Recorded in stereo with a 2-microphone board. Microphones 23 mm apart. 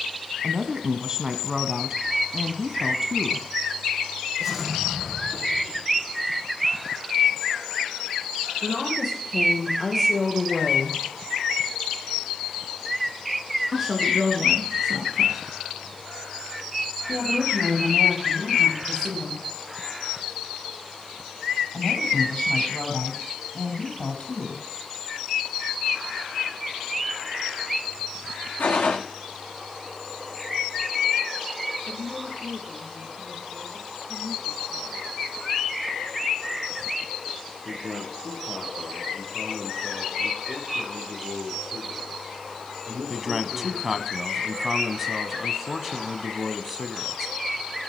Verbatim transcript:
Another English knight rode out, and he fell too. In August came, I sailed away. I shall be your one, said the captain. The Aboriginal and American went on to pursue him. Another English knight rode out, and he fell too. He drank two cocktails and found themselves unfortunately devoid of cigarettes. They drank two cocktails and found themselves unfortunately devoid of cigarettes.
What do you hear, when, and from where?
0.4 s a woman speaking: 25° right (ahead or behind), 1.1 m
4.4 s an explosion: 15° right (ahead or behind), 5.5 m
8.6 s a woman speaking: 5° left (ahead or behind), 6 m
13.7 s a woman speaking: 10° right (ahead or behind), 2 m
17.1 s a woman speaking: 45° right (ahead or behind), 6.5 m
21.7 s a woman speaking: 55° left (ahead or behind), 6.5 m
28.6 s a gunshot: 80° left, 4 m
31.9 s a woman speaking: centre (ahead or behind), 5 m
37.6 s a man speaking: 25° right (ahead or behind), 4.5 m
43.1 s a man speaking: 10° right (ahead or behind), 1.1 m